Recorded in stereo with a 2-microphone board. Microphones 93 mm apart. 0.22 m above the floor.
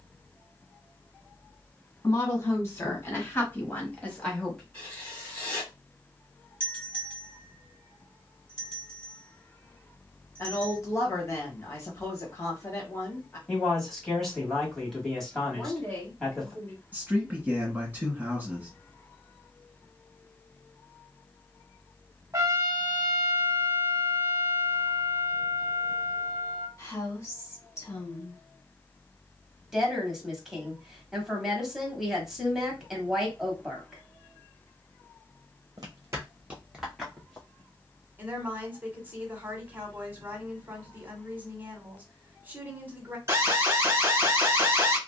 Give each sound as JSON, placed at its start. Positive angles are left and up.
{"t": 2.0, "sound": "a woman speaking", "side_deg": 35, "distance_m": 1.7}
{"t": 4.7, "sound": "writing", "side_deg": 15, "distance_m": 2.5}
{"t": 6.6, "sound": "a doorbell", "side_deg": 15, "distance_m": 1.7}
{"t": 10.4, "sound": "a woman speaking", "side_deg": 35, "distance_m": 1.4}
{"t": 13.5, "sound": "a man speaking", "side_deg": 5, "distance_m": 1.6}
{"t": 15.5, "sound": "a woman speaking", "side_deg": 20, "distance_m": 2.5}
{"t": 16.9, "sound": "a man speaking", "side_deg": -20, "distance_m": 2.0}
{"t": 22.3, "sound": "a trumpet", "side_deg": -35, "distance_m": 0.7}
{"t": 26.8, "sound": "a woman speaking", "side_deg": 30, "distance_m": 1.5}
{"t": 29.7, "sound": "a woman speaking", "side_deg": -5, "distance_m": 1.1}
{"t": 35.8, "sound": "footsteps", "side_deg": -45, "distance_m": 0.9}
{"t": 38.2, "sound": "a woman speaking", "side_deg": -20, "distance_m": 1.1}
{"t": 43.3, "sound": "an alarm", "side_deg": -30, "distance_m": 1.0}